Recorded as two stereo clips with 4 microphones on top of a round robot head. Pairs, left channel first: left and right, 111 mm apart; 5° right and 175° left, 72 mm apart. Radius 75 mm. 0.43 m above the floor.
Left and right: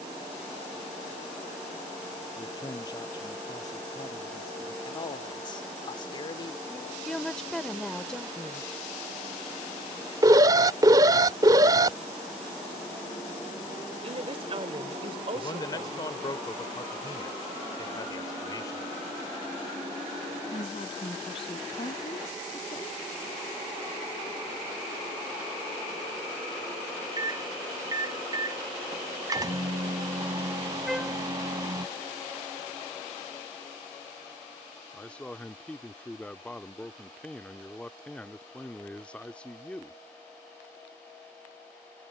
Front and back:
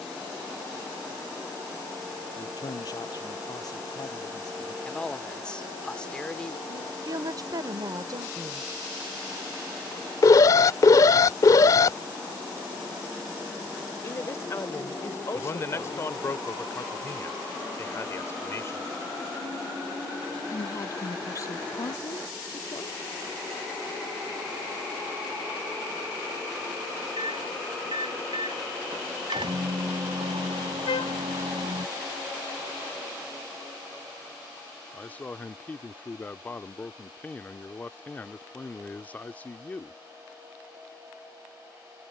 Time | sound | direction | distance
2.4 | a man speaking | 30° left | ?
4.8 | a man speaking | 70° left | ?
6.7 | a woman speaking | 175° left | ?
10.2 | an alarm | 35° right | ?
14.0 | a woman speaking | 55° right | ?
15.3 | a man speaking | 40° left | ?
20.5 | a woman speaking | 40° left | ?
27.2 | a microwave | 145° right | ?
30.9 | a trumpet | straight ahead | ?
34.9 | a man speaking | 25° left | ?